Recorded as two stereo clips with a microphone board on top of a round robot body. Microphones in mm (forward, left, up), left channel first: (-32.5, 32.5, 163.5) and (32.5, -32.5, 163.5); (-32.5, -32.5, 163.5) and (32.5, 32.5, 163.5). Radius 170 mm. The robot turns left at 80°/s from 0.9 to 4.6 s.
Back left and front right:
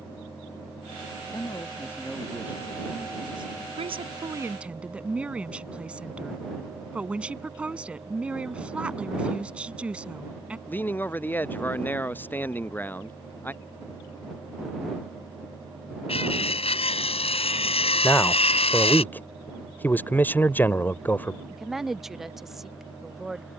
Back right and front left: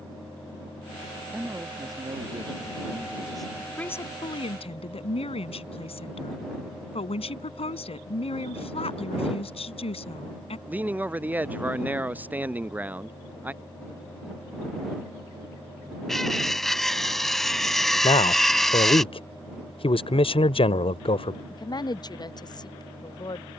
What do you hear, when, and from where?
1.3 s a man speaking: 120° left; by 3.7 s 70° right
3.8 s a woman speaking: 55° right; by 10.6 s 125° right
10.7 s a man speaking: 95° left
16.1 s cutlery clinking: 140° left
18.0 s a man speaking: 155° right
21.5 s a woman speaking: 130° right